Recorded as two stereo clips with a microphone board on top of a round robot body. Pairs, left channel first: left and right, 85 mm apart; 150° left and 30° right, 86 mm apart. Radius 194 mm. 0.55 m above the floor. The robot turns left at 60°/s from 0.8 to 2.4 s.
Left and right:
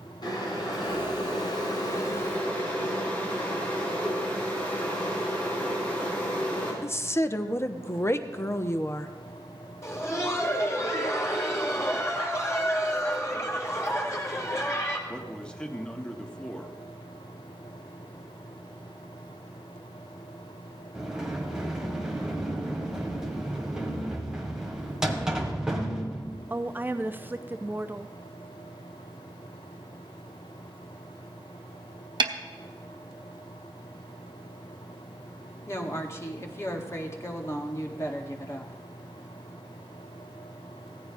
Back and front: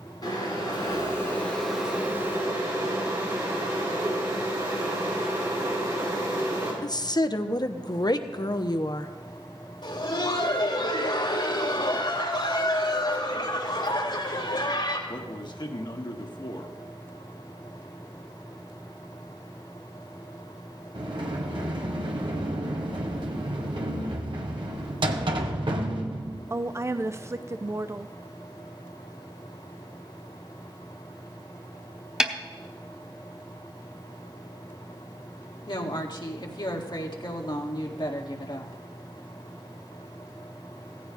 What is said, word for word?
Consider what a great girl you are. What was hidden under the floor? Oh, I am an afflicted mortal. No, Archie, if you're afraid to go alone, you'd better give it up.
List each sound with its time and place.
0.2 s boiling: 115° left, 5 m; by 6.7 s 20° left, 5 m
6.8 s a woman speaking: 140° left, 1.0 m
9.8 s laughter: 140° left, 3.5 m
15.1 s a man speaking: 170° left, 1.6 m
20.9 s a sliding door: 5° right, 1.6 m
26.5 s a woman speaking: 45° right, 0.7 m
32.2 s a snare drum: 110° right, 1.1 m
35.7 s a woman speaking: 140° left, 1.9 m